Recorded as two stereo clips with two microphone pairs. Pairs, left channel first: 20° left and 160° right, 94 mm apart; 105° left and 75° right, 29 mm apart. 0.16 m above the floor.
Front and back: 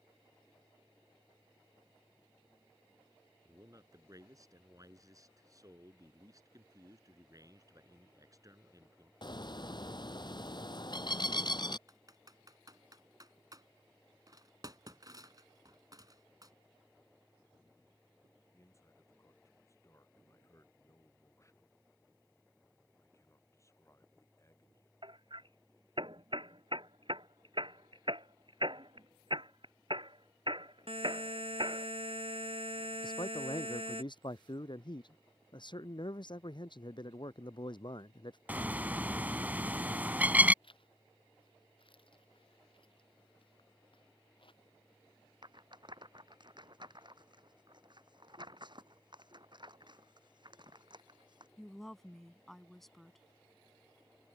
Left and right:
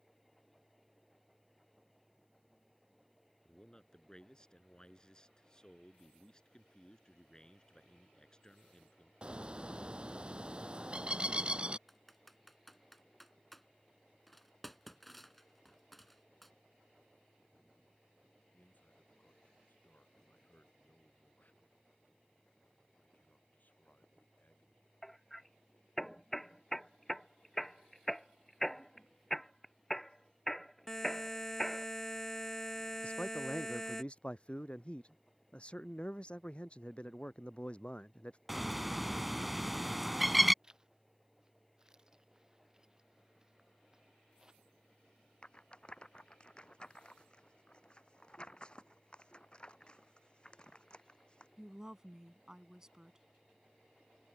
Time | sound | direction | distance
3.5 | a man speaking | 165° left | ?
9.2 | a bird | 20° right | ?
11.9 | typing on a keyboard | 165° right | ?
18.5 | a man speaking | 80° left | ?
25.0 | hammering | 170° right | ?
30.9 | a buzzer | 175° right | ?
33.0 | a man speaking | 55° left | ?
38.5 | a bird | 145° right | ?
40.6 | a zipper | 5° right | ?
45.4 | a rattle | 165° left | ?
51.6 | a woman speaking | 65° right | ?